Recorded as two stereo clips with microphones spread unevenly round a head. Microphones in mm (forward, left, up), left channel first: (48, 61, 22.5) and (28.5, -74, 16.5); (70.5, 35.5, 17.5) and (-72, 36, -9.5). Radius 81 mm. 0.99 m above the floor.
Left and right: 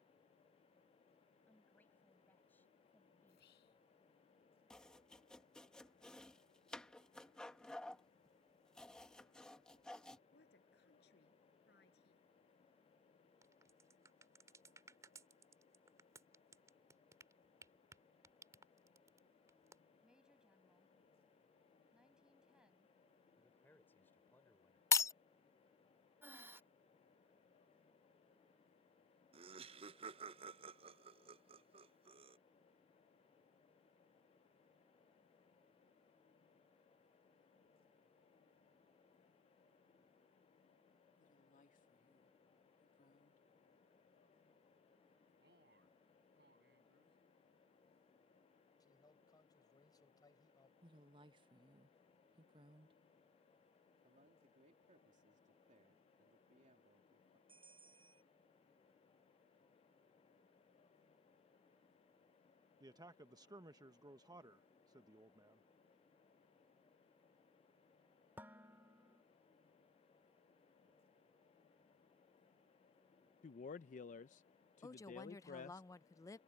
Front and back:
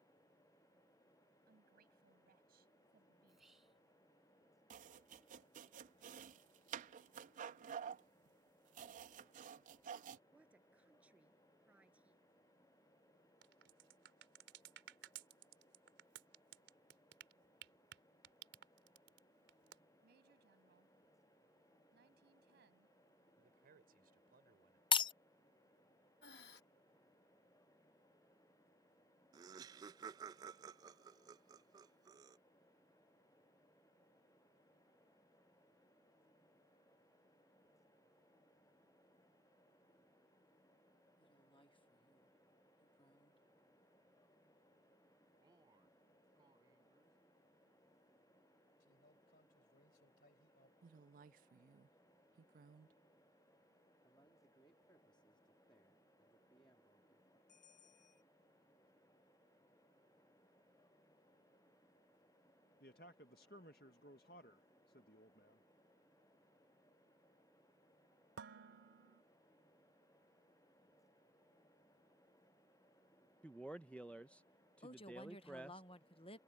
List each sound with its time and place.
1.5 s a woman speaking: 160° left
3.3 s whispering: 90° left
4.7 s chopping: 165° left
10.3 s a woman speaking: 100° left
13.4 s a crack: 170° right
20.0 s a woman speaking: 175° left
23.4 s a man speaking: 160° left
24.9 s breaking glass: 20° left
26.2 s breathing: 25° right
29.3 s laughter: 135° right
41.2 s a woman speaking: 55° left
45.4 s a man speaking: 110° right
48.8 s a man speaking: 20° left
50.8 s a woman speaking: 155° right
54.0 s a man speaking: 65° right
57.5 s a bell: 45° right
62.8 s a man speaking: 35° right
68.4 s dishes clattering: straight behind
73.4 s a man speaking: 90° left
74.8 s a woman speaking: 35° left